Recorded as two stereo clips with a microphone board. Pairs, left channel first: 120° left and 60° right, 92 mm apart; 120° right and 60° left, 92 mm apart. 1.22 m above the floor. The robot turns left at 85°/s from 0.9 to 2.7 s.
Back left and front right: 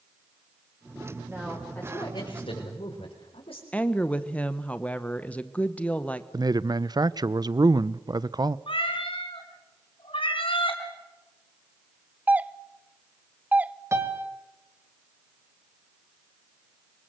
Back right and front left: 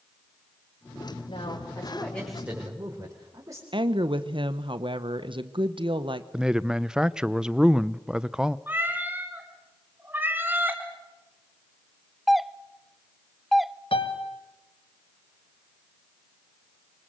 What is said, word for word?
Now, as I got interested in the movement, I was anger with him, however, is a good deal like The native manufacture was ruined by the colony.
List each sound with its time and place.
1.3 s a man speaking: 125° right, 5.5 m; by 3.6 s 110° left, 5.5 m
3.7 s a woman speaking: 45° left, 1.1 m
6.3 s a man speaking: 20° right, 0.6 m
8.7 s a cat meowing: 130° left, 3 m
12.3 s a doorbell: 25° right, 0.5 m
13.9 s a piano: 120° right, 2 m